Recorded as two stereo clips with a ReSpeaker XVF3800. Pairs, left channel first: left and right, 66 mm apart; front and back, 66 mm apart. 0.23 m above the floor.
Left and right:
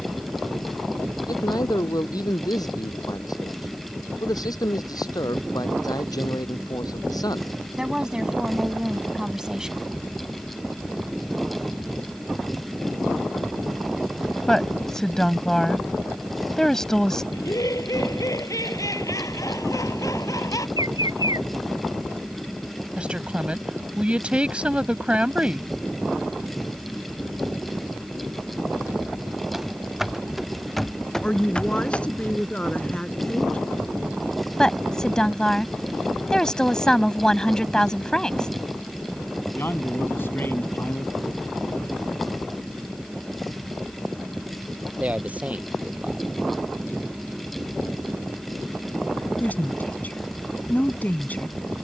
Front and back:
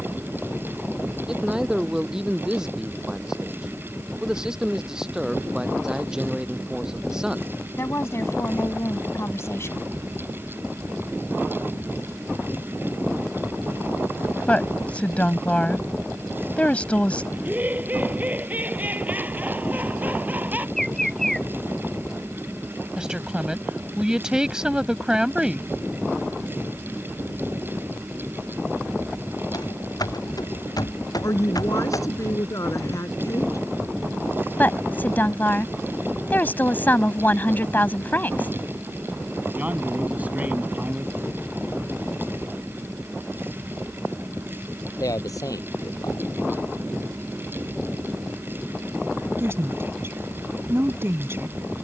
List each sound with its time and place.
1.3 s a man speaking: 100° left
7.7 s a woman speaking: 15° right
14.5 s a woman speaking: 20° left
17.3 s laughter: 120° left
20.8 s a bird: 80° right
23.0 s a woman speaking: 120° right
29.5 s running footsteps: 5° right; by 32.1 s 25° left
31.2 s a woman speaking: 20° left
34.6 s a woman speaking: 20° left
39.5 s a man speaking: 125° left
45.0 s a man speaking: 20° right
49.4 s a woman speaking: 145° left